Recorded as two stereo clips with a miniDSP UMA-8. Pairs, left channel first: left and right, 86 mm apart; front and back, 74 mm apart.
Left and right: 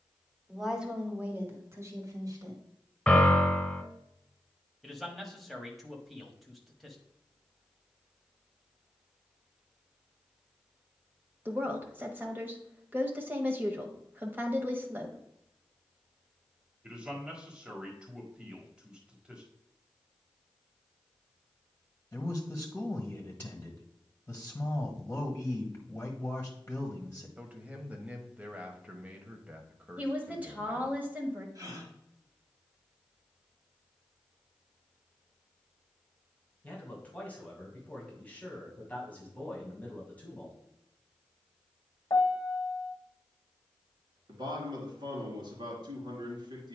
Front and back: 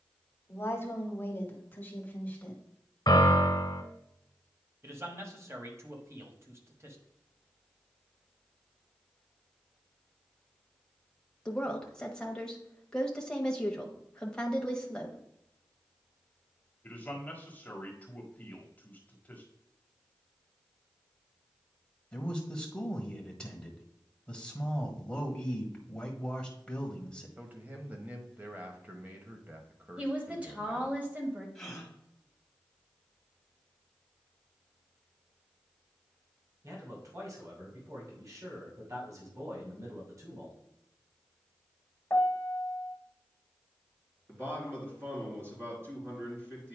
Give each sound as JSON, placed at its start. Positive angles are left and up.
{"t": 0.5, "sound": "a woman speaking", "azimuth_deg": 0, "distance_m": 1.4}
{"t": 3.1, "sound": "a piano", "azimuth_deg": 15, "distance_m": 1.3}
{"t": 4.8, "sound": "a man speaking", "azimuth_deg": 180, "distance_m": 1.4}
{"t": 11.4, "sound": "a woman speaking", "azimuth_deg": -65, "distance_m": 0.9}
{"t": 16.8, "sound": "a man speaking", "azimuth_deg": -25, "distance_m": 1.5}
{"t": 22.1, "sound": "a man speaking", "azimuth_deg": 70, "distance_m": 1.4}
{"t": 27.4, "sound": "a man speaking", "azimuth_deg": -150, "distance_m": 1.0}
{"t": 30.0, "sound": "a woman speaking", "azimuth_deg": -135, "distance_m": 1.5}
{"t": 31.6, "sound": "a gasp", "azimuth_deg": -80, "distance_m": 1.5}
{"t": 36.6, "sound": "a man speaking", "azimuth_deg": 160, "distance_m": 2.5}
{"t": 42.1, "sound": "a piano", "azimuth_deg": 60, "distance_m": 0.8}
{"t": 44.3, "sound": "a man speaking", "azimuth_deg": -120, "distance_m": 3.5}